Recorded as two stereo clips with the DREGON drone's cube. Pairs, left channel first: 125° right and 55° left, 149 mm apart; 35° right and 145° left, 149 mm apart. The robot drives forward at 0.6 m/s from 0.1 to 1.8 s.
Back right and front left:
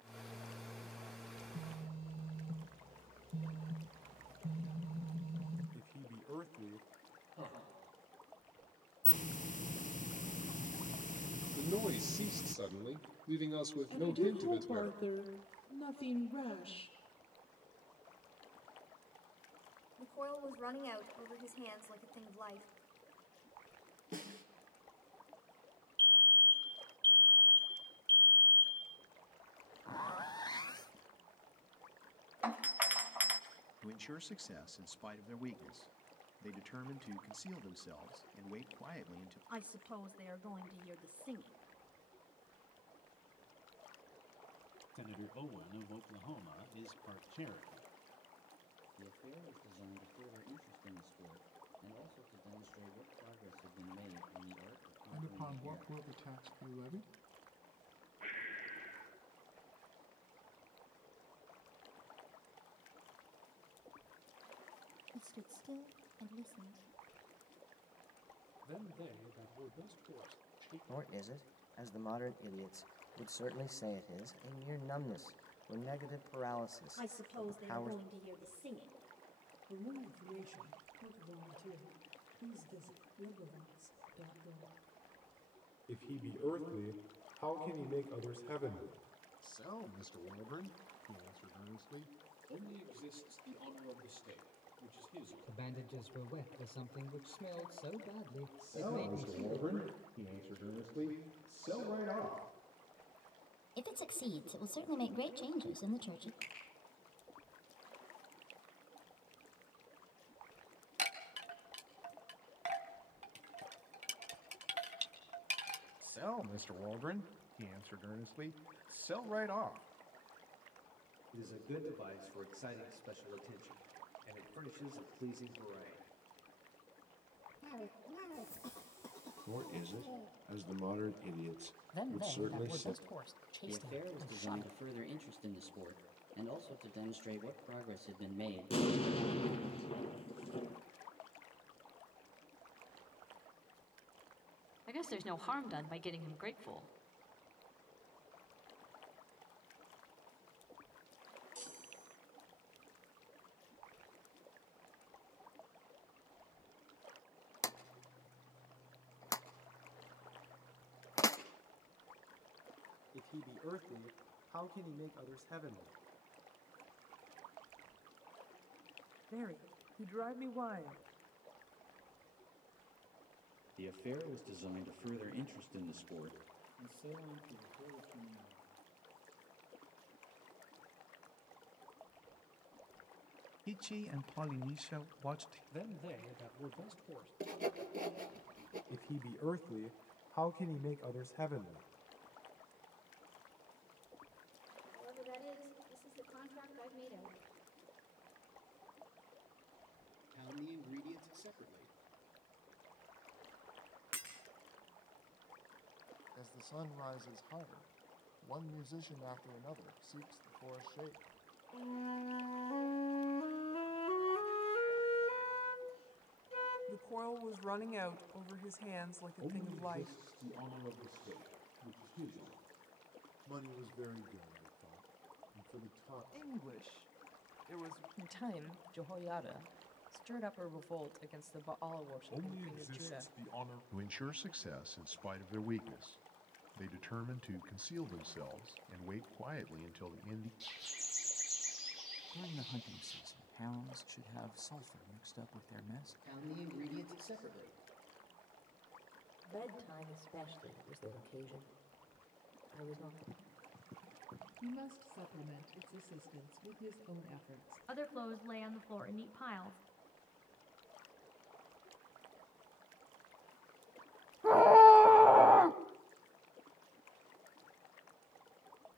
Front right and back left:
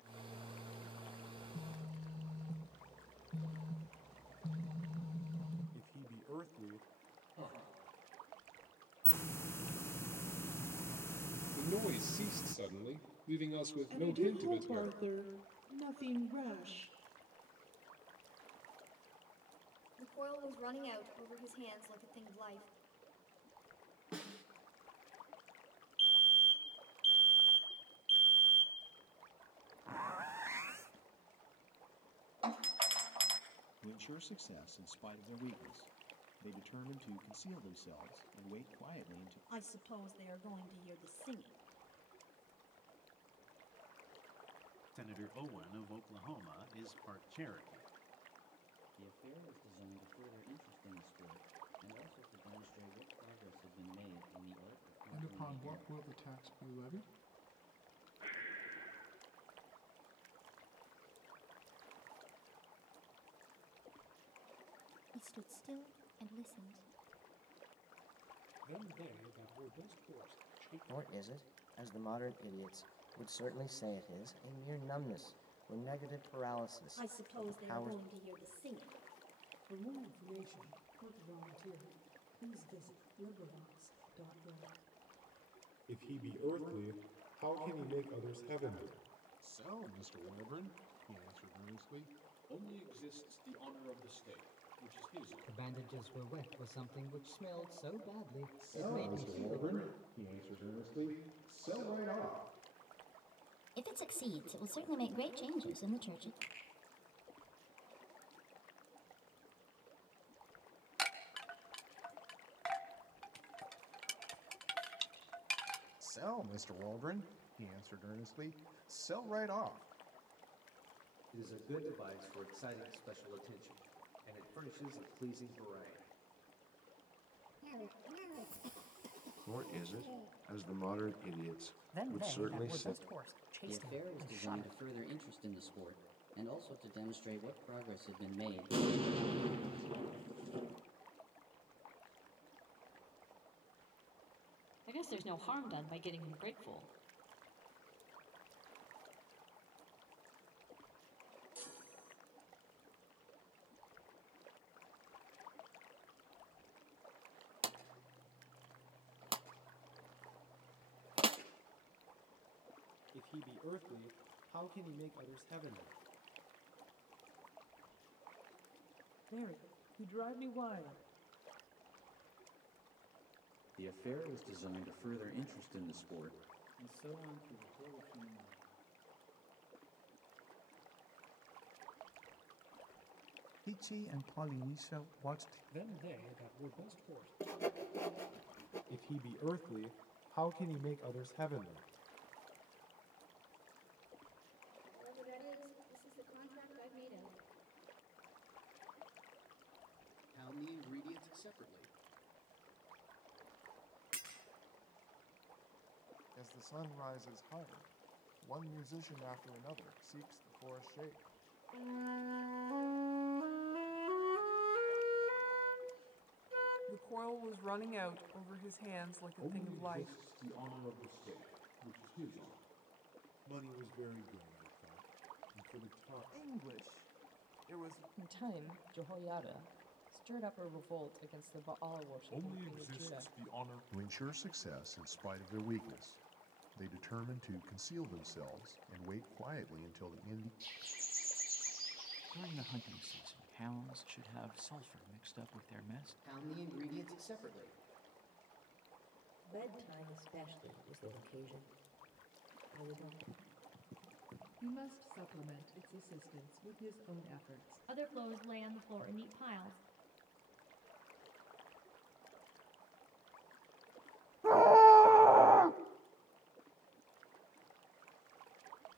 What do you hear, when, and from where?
1.4 s a phone buzzing: 25° left, 4 m
5.7 s a man speaking: 105° left, 1.0 m
7.4 s laughter: 100° left, 7.5 m
9.0 s a hiss: 105° right, 0.9 m
11.6 s a man speaking: 120° left, 3.5 m
13.9 s a woman speaking: 170° right, 3.5 m
20.0 s a woman speaking: 55° right, 2.0 m
24.1 s a snare drum: 65° left, 3.5 m
26.0 s a fire alarm: 55° left, 2 m
29.9 s a zipper: 155° right, 0.5 m
32.4 s a doorbell: 130° left, 1.9 m
33.8 s a man speaking: 35° right, 1.4 m
39.5 s a woman speaking: 20° right, 1.5 m
45.0 s a man speaking: 120° right, 1.7 m
49.0 s a man speaking: 120° left, 4 m
55.1 s a man speaking: 10° left, 1.5 m
58.2 s breathing: 85° left, 2 m
65.1 s a woman speaking: 55° left, 1.0 m
68.7 s a man speaking: 115° left, 3.5 m
70.9 s a man speaking: 75° right, 1.3 m
77.0 s a woman speaking: 100° left, 5 m
79.7 s a man speaking: 80° left, 7.5 m
85.9 s a man speaking: 160° left, 5.5 m
89.4 s a man speaking: 175° right, 1.9 m
92.5 s a man speaking: 50° left, 6.5 m
95.5 s a man speaking: 90° right, 2 m
98.6 s a man speaking: 95° left, 9.5 m
103.8 s a woman speaking: 80° right, 2 m
106.4 s a finger snap: 50° left, 8.5 m
111.0 s a chime: 50° left, 2 m
116.0 s a man speaking: 120° left, 1.1 m
121.3 s a man speaking: 85° left, 9.5 m
127.6 s a cough: 165° left, 4 m
129.5 s a man speaking: 50° left, 2 m
131.9 s a man speaking: 155° right, 1.2 m
133.7 s a man speaking: 95° left, 4 m
138.7 s an explosion: 170° right, 1.9 m
144.9 s a woman speaking: 40° right, 1.9 m
151.6 s a chime: 70° left, 2.5 m
157.6 s a drawer: 175° left, 0.9 m
163.1 s a man speaking: 120° left, 2 m
169.3 s a woman speaking: 15° right, 1.6 m
173.8 s a man speaking: 75° left, 5 m
176.8 s a man speaking: 50° left, 5 m
183.7 s a man speaking: 20° right, 1.0 m
185.7 s a man speaking: 150° left, 4 m
187.4 s sawing: 40° left, 3 m
188.9 s a man speaking: 70° right, 1.1 m
194.8 s a woman speaking: 150° left, 8 m
200.3 s a man speaking: 25° left, 3 m
204.1 s breaking glass: 130° left, 6.5 m
206.4 s a man speaking: 90° right, 1.2 m
211.7 s a flute: 165° right, 1.4 m
216.9 s a woman speaking: 85° right, 1.1 m
219.4 s a man speaking: 70° left, 6.5 m
223.5 s a man speaking: 110° left, 3 m
226.3 s a woman speaking: 165° left, 1.0 m
228.2 s a woman speaking: 150° left, 1.4 m
232.3 s a man speaking: 85° right, 1.3 m
233.9 s a man speaking: 125° left, 1.0 m
240.6 s a bird: 145° left, 4.5 m
242.3 s a man speaking: 140° right, 1.0 m
246.2 s a man speaking: 55° left, 9 m
249.4 s a woman speaking: 160° left, 5 m
253.2 s tapping: 125° left, 7 m
254.6 s a woman speaking: 70° left, 3 m
257.9 s a woman speaking: 160° left, 2.5 m
264.4 s a scream: 115° left, 1.2 m